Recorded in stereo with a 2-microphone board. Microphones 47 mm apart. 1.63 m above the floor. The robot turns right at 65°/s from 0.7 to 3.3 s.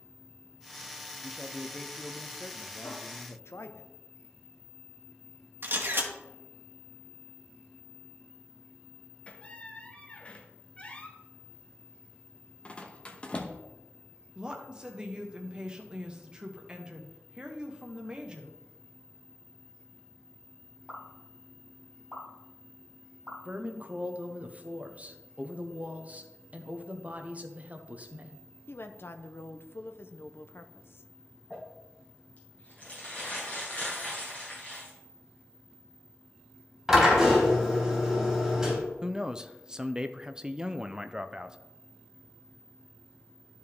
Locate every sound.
1.2 s a man speaking: 20° right, 0.8 m; by 3.8 s 115° left, 0.8 m
2.8 s a cupboard door: 45° left (ahead or behind), 4 m; by 3.0 s 35° left (ahead or behind), 4 m
5.6 s a camera shutter: 50° right (ahead or behind), 1.5 m
9.3 s a squeak: 25° left (ahead or behind), 0.9 m
14.3 s a woman speaking: 20° right (ahead or behind), 1.2 m
20.9 s a pop: 15° right (ahead or behind), 3 m
23.4 s a woman speaking: 30° right (ahead or behind), 0.9 m
28.7 s a woman speaking: 50° left (ahead or behind), 0.7 m
31.5 s crumpling: 30° left (ahead or behind), 3.5 m
36.9 s a drill: 10° right (ahead or behind), 4 m
39.0 s a man speaking: 15° right (ahead or behind), 0.5 m